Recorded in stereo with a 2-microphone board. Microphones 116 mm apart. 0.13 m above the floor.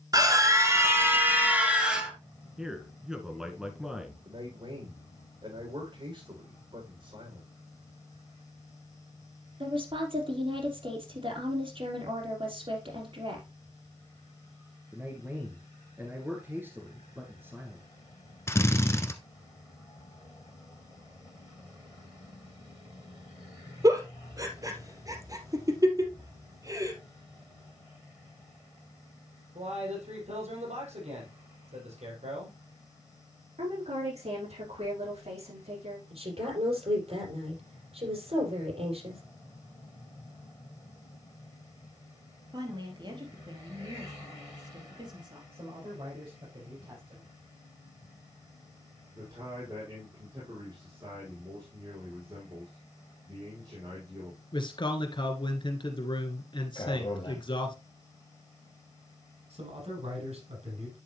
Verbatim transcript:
Here, you have a light like mine. The night waned, and I worked hastily, but in silence. The response of the United States to the ominous German order was swift and direct. The night waned, and I worked hastily, but in silence. Why, the three pills are in the box again, said the Scarecrow. Ermengarde examined her queer little face and figure. She got no sleep that night. She was so very anxious. Finally, at the edge of the clearing, nearest to me stood the business office. Some other writers took the new testament. The tie that in contemporary society most nearly resembles the ancient ideal. Raskolnikov went into the room and sank, exhausted. Some other writers of the new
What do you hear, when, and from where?
0.1 s a scream: 35° right (ahead or behind), 1.9 m; by 2.1 s 5° right (ahead or behind), 2 m
2.6 s a man speaking: 5° right (ahead or behind), 1.5 m
4.2 s a man speaking: 45° right (ahead or behind), 7.5 m
9.6 s a woman speaking: 50° right (ahead or behind), 3.5 m
14.9 s a man speaking: 20° right (ahead or behind), 1.9 m
18.5 s a drill: 25° left (ahead or behind), 0.9 m
23.8 s a giggle: 30° right (ahead or behind), 1.4 m
29.6 s a man speaking: 75° right (ahead or behind), 5.5 m
33.6 s a woman speaking: 65° right (ahead or behind), 6 m
36.1 s a woman speaking: 60° right (ahead or behind), 4.5 m
42.5 s a woman speaking: 40° right (ahead or behind), 3 m
45.5 s a man speaking: 45° right (ahead or behind), 5.5 m
49.1 s a man speaking: 35° right (ahead or behind), 5 m
54.5 s a man speaking: 45° left (ahead or behind), 1.5 m
56.8 s a man speaking: 45° left (ahead or behind), 2.5 m
59.5 s a man speaking: 65° right (ahead or behind), 5.5 m